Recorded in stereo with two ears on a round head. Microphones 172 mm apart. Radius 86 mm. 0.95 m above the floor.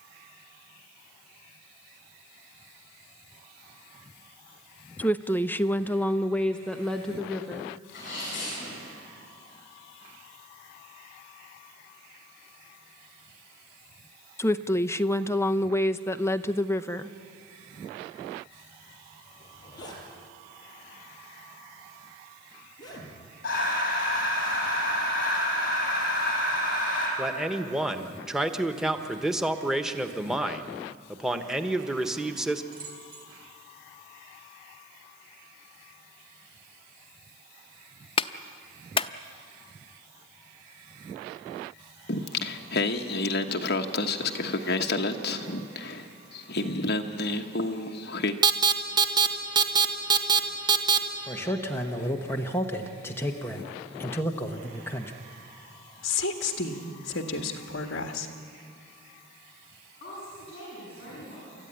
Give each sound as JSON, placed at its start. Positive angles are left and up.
{"t": 5.0, "sound": "a woman speaking", "side_deg": 10, "distance_m": 0.6}
{"t": 7.9, "sound": "a sneeze", "side_deg": 45, "distance_m": 9.0}
{"t": 14.4, "sound": "a woman speaking", "side_deg": 15, "distance_m": 0.6}
{"t": 19.4, "sound": "a zipper", "side_deg": 20, "distance_m": 5.0}
{"t": 23.4, "sound": "breathing", "side_deg": 50, "distance_m": 6.5}
{"t": 27.2, "sound": "a man speaking", "side_deg": -5, "distance_m": 1.1}
{"t": 32.7, "sound": "keys jangling", "side_deg": -80, "distance_m": 7.0}
{"t": 38.2, "sound": "a clap", "side_deg": 30, "distance_m": 0.6}
{"t": 42.1, "sound": "singing", "side_deg": 55, "distance_m": 1.1}
{"t": 48.4, "sound": "an alarm", "side_deg": -25, "distance_m": 1.7}
{"t": 51.3, "sound": "a man speaking", "side_deg": 15, "distance_m": 1.2}
{"t": 56.0, "sound": "a woman speaking", "side_deg": 60, "distance_m": 1.6}
{"t": 60.0, "sound": "a woman speaking", "side_deg": 30, "distance_m": 8.5}